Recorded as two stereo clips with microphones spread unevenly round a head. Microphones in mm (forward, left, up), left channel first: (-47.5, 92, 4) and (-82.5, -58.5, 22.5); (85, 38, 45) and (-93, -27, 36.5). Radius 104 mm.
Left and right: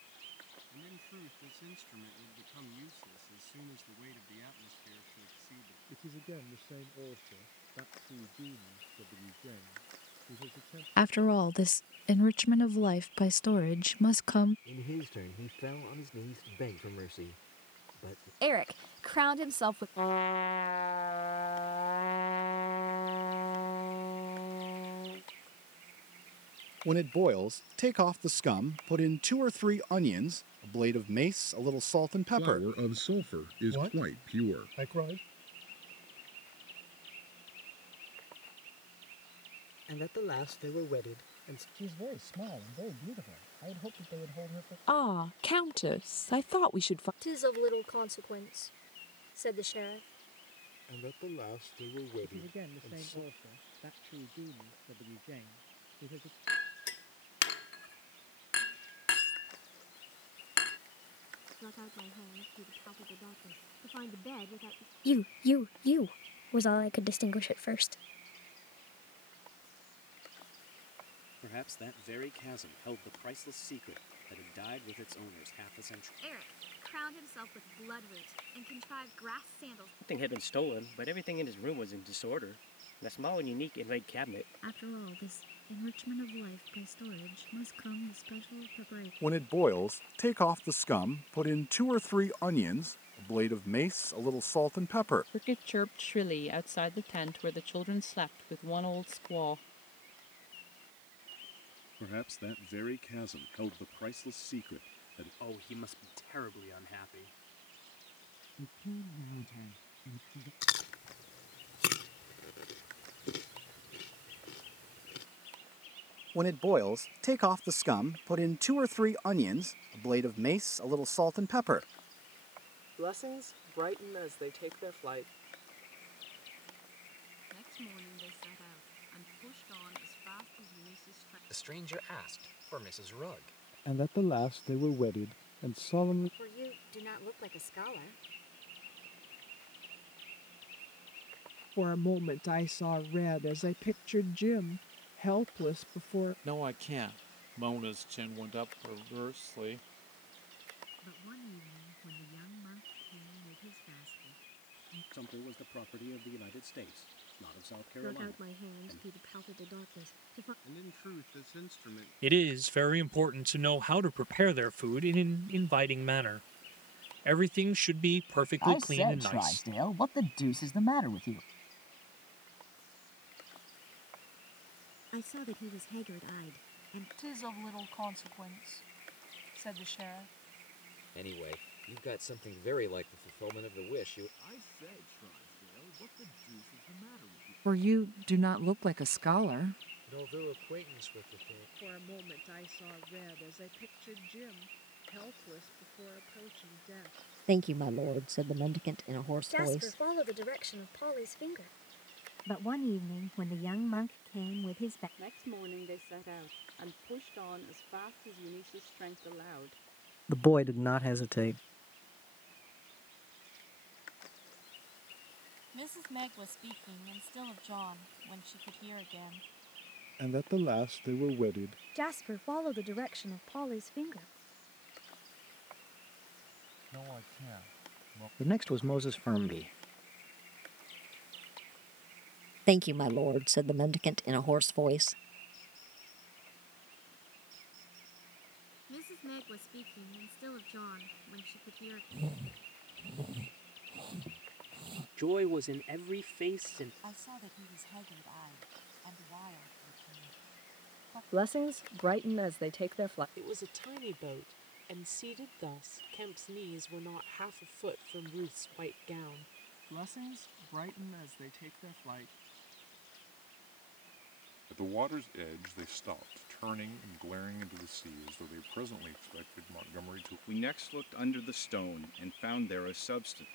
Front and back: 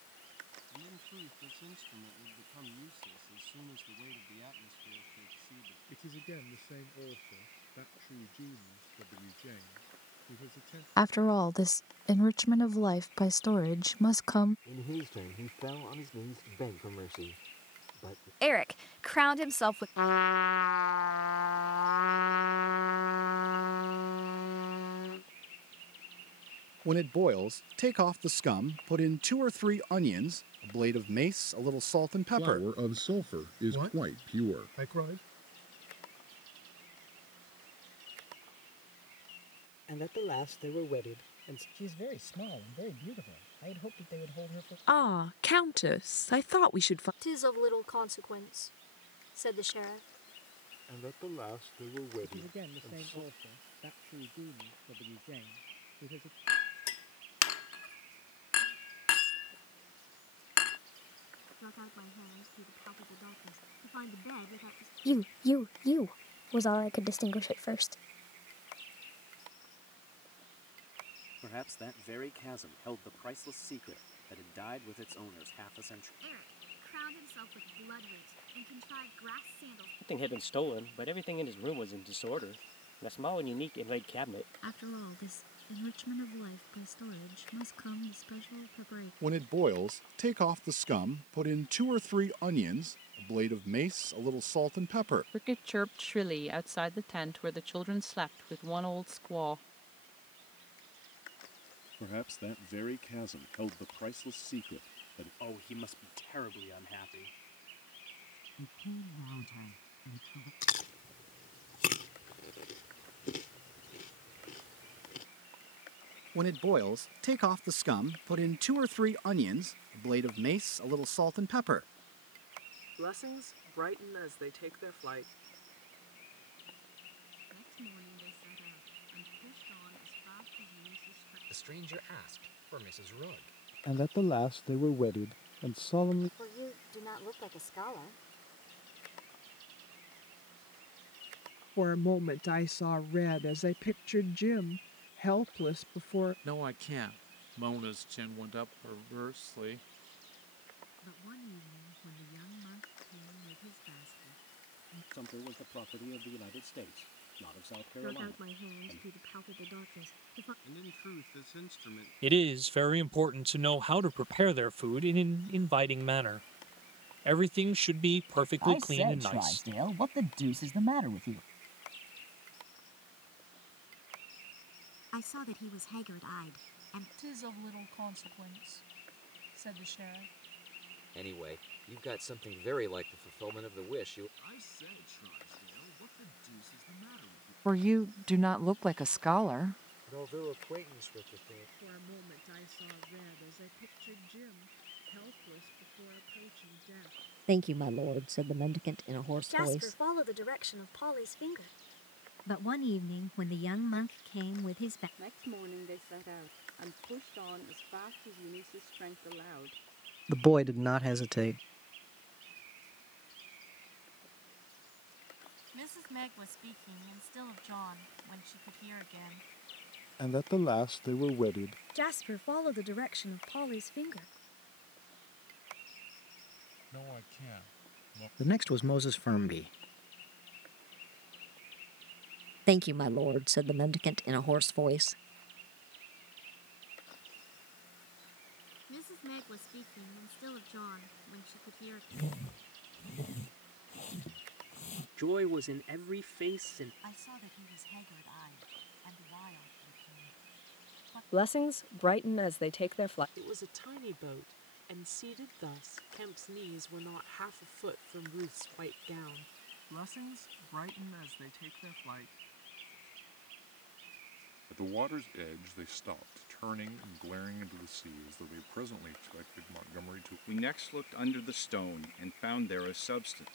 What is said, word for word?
The untruth, this instrument would become useless as soon as the weight of the atmosphere should exceed it. It is again the same author, that true genius, W. James, who has attempted... After all, this enrichment of life by storage must come... In his turn, he fell on his knees, begged for mercy. But... Eric crowned himself with... When it boils, take off the scum, put in two or three onions, a blade of mace, a little salt and pepper. Flour of sulfur is what? Quite pure. I cried. And at the last they were wedded. And she's very small and very beautiful. I had hoped that they would hold her for... Ah, Countess, I thought we should find... 'Tis of little consequence, said the sheriff. And at the last they were wedded. It is again the same so... author, that true genius, W. James, who has... Struck out my hands through the top of the darkness to find the bed without the... You, you, you, was all I could distinguish at first. Perhaps that very chasm held the priceless secret that had died with its owners half a century. Eric crowned himself with bloodroot and contrived grass sandals. Nothing had been stolen, but everything in his room was in disorder. And a small and unique inlaid cabinet. After all, this enrichment of life by storage must come with special preparation. When it boils, take off the scum, put in two or three onions, a blade of mace, a little salt and pepper. Cricket chirped shrilly outside the tent where the children slept with one old squaw. Perhaps that very chasm held the priceless secret that... Oh, he must be terribly unhappy. When it boils, take off the scum, put in two or three onions, a blade of mace, a little salt and pepper. Blessings brighten as they take their flight. Next morning they set out and pushed on as fast as Ulysses stretched. The stranger asked for Missus Rugg. And at the last they were wedded, and solemnly... For you do not look like a scholar. For a moment I saw red as I pictured Jim, helpless before... No, I can't. Mona's chin went up perversely. But one evening, when the young monk came with his basket... Sumter was the property of the United States, not of South Carolina. Struck out my hands through the palpable darkness to find... And in truth, this instrument... It is very important to know how to prepare their food in an inviting manner. Everything should be perfectly I clean said, and nice. Drysdale, what the deuce is the matter with you? I saw that he was haggard-eyed, and 'tis of little consequence, said the sheriff. Anyway, you've got something very like the fulfillment of the wish you... I said, Drysdale, what the deuce is the matter with you? For you do not look like a scholar. But although acquaintance with the thing... For a moment I saw red as I pictured Jim, helpless before approaching death. Thank you, my lord, said the mendicant in a hoarse Jasper voice. Jasper followed the direction of Polly's finger. But one evening, when the young monk came with his bag... Next morning they set out, and pushed on as fast as Eunice's strength allowed. The boy did not hesitate. Missus Meg was speaking, and still of John, when she could hear again. And at the last they were wedded. Jasper followed the direction of Polly's finger. No, I can't. The next was Moses Firmby. Thank you, my lord, said the mendicant in a hoarse voice. Missus Meg was speaking, and still of John, when she could hear it. Joy was in every face, and... I saw that he was haggard-eyed and wild-looking. Blessings brighten as they take their flight. It was a tiny boat, and seated thus, Kemp's knees were not half a foot from Ruth's white gown. Blessings brighten as they take their flight. At the water's edge, they stopped, turning and glaring into the sea as though they presently expected Montgomery to... We next looked under the stone and found there a substance.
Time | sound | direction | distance
0.7 | a man speaking | 95° right | ?
5.9 | a man speaking | 35° right | ?
11.0 | a woman speaking | 90° left | ?
14.7 | a man speaking | 90° left | ?
18.4 | a woman speaking | 70° right | ?
20.0 | a trumpet | 15° left | ?
26.9 | a man speaking | 130° right | ?
32.4 | a man speaking | 90° right | ?
33.7 | a man speaking | 135° right | ?
39.9 | a man speaking | 70° left | ?
41.8 | a man speaking | 35° right | ?
44.9 | a woman speaking | 30° left | ?
47.2 | a woman speaking | 35° left | ?
50.9 | a man speaking | 100° left | ?
52.2 | a man speaking | 110° right | ?
56.5 | a clink | 40° left | ?
61.6 | a woman speaking | 5° right | ?
65.0 | a woman speaking | 95° left | ?
71.4 | a man speaking | 100° left | ?
76.2 | a woman speaking | 175° left | ?
80.0 | a man speaking | 80° left | ?
84.6 | a woman speaking | 40° left | ?
89.2 | a man speaking | 150° left | ?
95.3 | a woman speaking | 110° left | ?
102.0 | a man speaking | 70° left | ?
105.4 | a man speaking | 70° left | ?
108.6 | a woman speaking | 25° left | ?
110.6 | chewing | 70° left | ?
116.3 | a man speaking | 175° right | ?
123.0 | a woman speaking | 155° right | ?
127.5 | a woman speaking | 165° left | ?
131.5 | a man speaking | 165° left | ?
133.8 | a man speaking | 75° left | ?
136.4 | a woman speaking | 90° left | ?
141.8 | a woman speaking | 50° left | ?
146.4 | a man speaking | 150° right | ?
151.0 | a woman speaking | 55° left | ?
155.1 | a man speaking | 75° left | ?
158.0 | a woman speaking | 125° right | ?
160.6 | a man speaking | 45° left | ?
162.2 | a man speaking | 110° right | ?
168.6 | a man speaking | 140° left | ?
175.1 | a woman speaking | 20° left | ?
177.2 | a woman speaking | 160° left | ?
181.2 | a man speaking | 110° left | ?
184.4 | a man speaking | 5° right | ?
187.7 | a woman speaking | 75° right | ?
190.1 | a man speaking | 80° right | ?
191.8 | a woman speaking | 175° left | ?
197.5 | a woman speaking | 130° right | ?
199.5 | a woman speaking | 35° left | ?
202.5 | a woman speaking | 5° left | ?
205.2 | a woman speaking | 120° right | ?
210.3 | a man speaking | 120° left | ?
215.7 | a woman speaking | 155° right | ?
220.2 | a man speaking | 50° right | ?
221.9 | a woman speaking | 10° right | ?
226.9 | a man speaking | 30° right | ?
228.4 | a man speaking | 5° right | ?
232.7 | a woman speaking | 140° right | ?
238.9 | a woman speaking | 50° left | ?
242.1 | a whoosh | 35° right | ?
245.2 | a man speaking | 135° right | ?
247.0 | a woman speaking | 155° right | ?
251.3 | a woman speaking | 40° right | ?
253.4 | a woman speaking | 140° right | ?
259.9 | a woman speaking | 140° right | ?
264.7 | a man speaking | 125° right | ?
270.5 | a man speaking | 50° left | ?